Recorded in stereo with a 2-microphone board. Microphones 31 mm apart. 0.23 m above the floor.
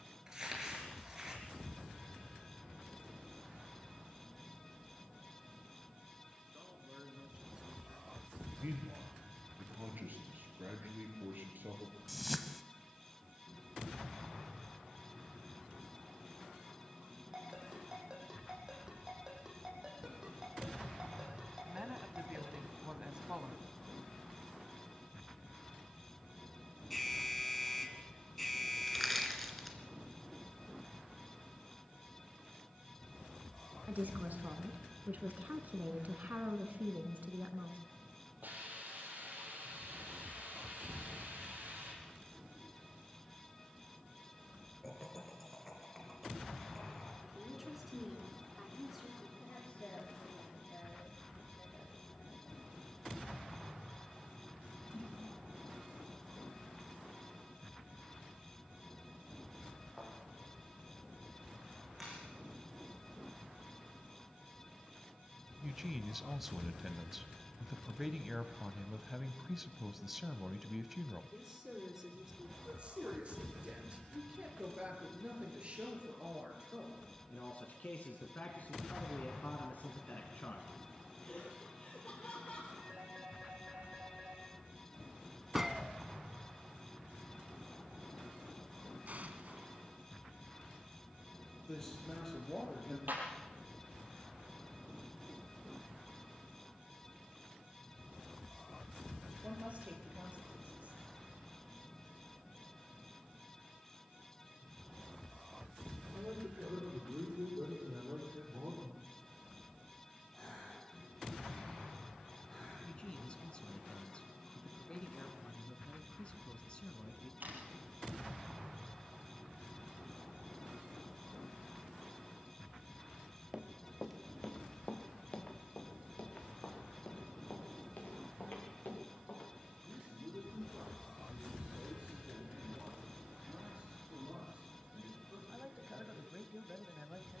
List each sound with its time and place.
0.3 s crumpling: 20° right (ahead or behind), 5 m
6.5 s a man speaking: 30° right (ahead or behind), 3 m
8.6 s a man speaking: 75° right (ahead or behind), 4 m
12.1 s a whoosh: centre (ahead or behind), 0.9 m
17.3 s a ringtone: 20° right (ahead or behind), 6.5 m
21.6 s a woman speaking: 30° right (ahead or behind), 1.2 m
26.9 s an alarm: 10° left (ahead or behind), 2.5 m
28.9 s crushing: centre (ahead or behind), 2.5 m
33.9 s a woman speaking: 60° right (ahead or behind), 2.0 m
38.4 s a hiss: 65° right (ahead or behind), 7 m
44.8 s laughter: centre (ahead or behind), 2.5 m
47.2 s a woman speaking: centre (ahead or behind), 3 m
49.4 s a woman speaking: 40° left (ahead or behind), 5 m
54.9 s a snare drum: 40° left (ahead or behind), 8.5 m
60.0 s a thud: 10° right (ahead or behind), 9.5 m
62.0 s a camera shutter: centre (ahead or behind), 9.5 m
65.6 s a man speaking: 10° right (ahead or behind), 1.0 m
71.3 s a woman speaking: 10° right (ahead or behind), 3 m
72.7 s a woman speaking: 40° right (ahead or behind), 5 m
77.3 s a man speaking: 60° left (ahead or behind), 1.9 m
81.2 s laughter: 50° left (ahead or behind), 4.5 m
82.8 s a phone ringing: 65° right (ahead or behind), 6.5 m
85.5 s a gunshot: 10° right (ahead or behind), 1.0 m
89.1 s an explosion: 55° right (ahead or behind), 0.8 m
91.7 s a man speaking: 10° left (ahead or behind), 5.5 m
93.1 s a clap: 70° right (ahead or behind), 5.5 m
99.4 s a woman speaking: 45° right (ahead or behind), 4.5 m
106.1 s a man speaking: 75° right (ahead or behind), 5.5 m
110.3 s a gasp: 15° left (ahead or behind), 9.5 m
112.8 s a man speaking: 35° left (ahead or behind), 2 m
117.4 s a camera shutter: 75° right (ahead or behind), 4 m
123.5 s running footsteps: 25° right (ahead or behind), 1.9 m; by 129.5 s 60° left (ahead or behind), 8.5 m
129.8 s a man speaking: 25° right (ahead or behind), 7 m
135.5 s a man speaking: 10° right (ahead or behind), 1.0 m